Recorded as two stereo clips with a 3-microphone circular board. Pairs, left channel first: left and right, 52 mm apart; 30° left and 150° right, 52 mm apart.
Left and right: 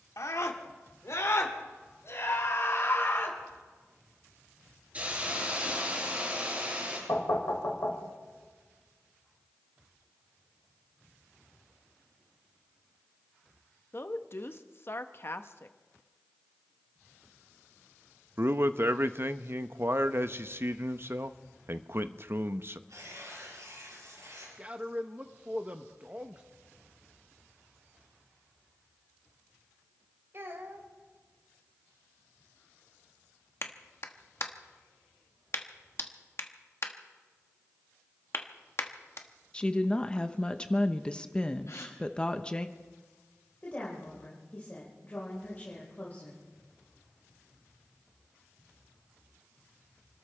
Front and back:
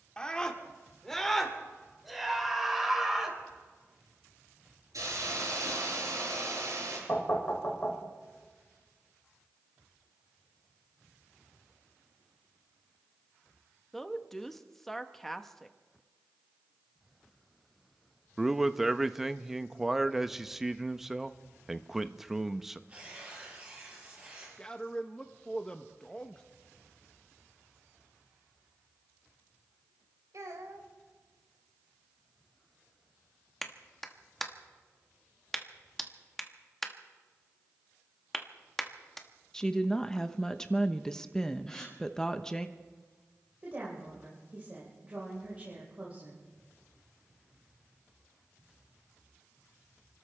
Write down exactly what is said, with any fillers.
So deuced sarcastic. Through with everything? He inquired as he seated himself, and Quint threw himself. Scatter and look for them, dogs. She did not have much money to spend, but thought Jane... Sit down, Barbara, he said, drawing her chair closer.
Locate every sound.
0.2 s a scream: 100° left, 2.0 m; by 3.4 s 130° left, 3.5 m
4.9 s a hiss: 155° right, 9 m
7.1 s knocking: 75° left, 3 m
13.9 s a woman speaking: 115° left, 1.0 m
18.4 s a man speaking: 70° right, 0.6 m
22.9 s tearing paper: 85° right, 6.5 m
24.6 s a man speaking: 40° right, 0.7 m
30.3 s a child speaking: 130° right, 3 m
33.6 s a clap: 115° left, 1.3 m
39.5 s a woman speaking: 90° left, 0.8 m
41.7 s a gasp: 110° left, 4 m
43.6 s a woman speaking: 150° left, 4 m